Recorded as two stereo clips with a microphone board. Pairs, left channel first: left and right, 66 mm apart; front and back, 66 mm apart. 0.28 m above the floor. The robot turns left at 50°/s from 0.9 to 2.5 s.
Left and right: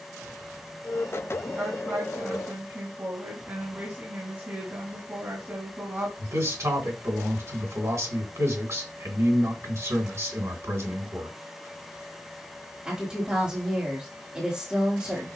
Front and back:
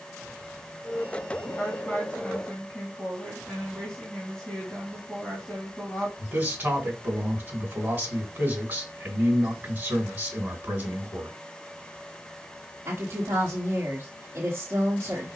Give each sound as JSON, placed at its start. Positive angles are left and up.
{"t": 1.4, "sound": "a woman speaking", "azimuth_deg": -20, "distance_m": 1.7}
{"t": 6.2, "sound": "a man speaking", "azimuth_deg": -120, "distance_m": 1.9}
{"t": 12.8, "sound": "a woman speaking", "azimuth_deg": -160, "distance_m": 1.2}